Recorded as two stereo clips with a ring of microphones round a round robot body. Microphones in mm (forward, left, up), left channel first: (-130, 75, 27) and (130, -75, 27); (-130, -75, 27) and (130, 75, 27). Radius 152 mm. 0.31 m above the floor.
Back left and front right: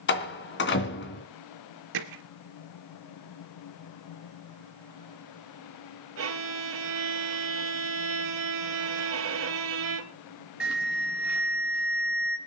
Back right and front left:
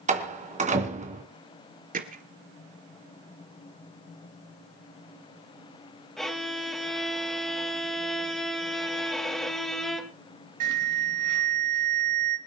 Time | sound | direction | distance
0.1 | a door slam | 95° left | 3 m
1.9 | hammering | 35° right | 2.5 m
6.2 | a violin | 60° right | 2.5 m
10.6 | an alarm | 55° left | 5.5 m